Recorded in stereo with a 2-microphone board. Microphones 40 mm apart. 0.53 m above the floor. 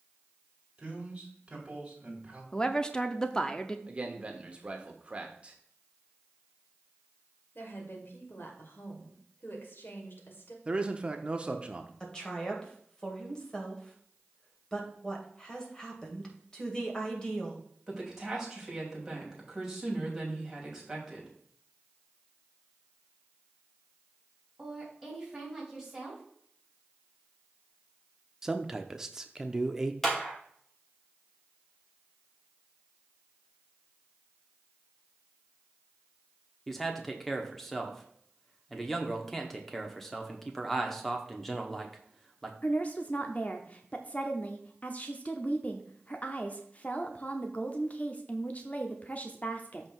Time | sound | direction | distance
0.8 | a man speaking | 25° right (ahead or behind) | 2.5 m
2.5 | a woman speaking | 15° left (ahead or behind) | 0.7 m
3.9 | a man speaking | 30° right (ahead or behind) | 1.5 m
7.5 | a woman speaking | 60° left (ahead or behind) | 2 m
10.7 | a man speaking | 30° right (ahead or behind) | 0.8 m
12.0 | a woman speaking | 20° left (ahead or behind) | 2.5 m
17.9 | a woman speaking | 10° right (ahead or behind) | 3 m
24.6 | a woman speaking | 5° left (ahead or behind) | 3.5 m
28.4 | a man speaking | 15° right (ahead or behind) | 0.8 m
30.0 | a clap | 5° left (ahead or behind) | 2.5 m
36.7 | a man speaking | 5° left (ahead or behind) | 1.3 m
42.6 | a woman speaking | 35° left (ahead or behind) | 0.8 m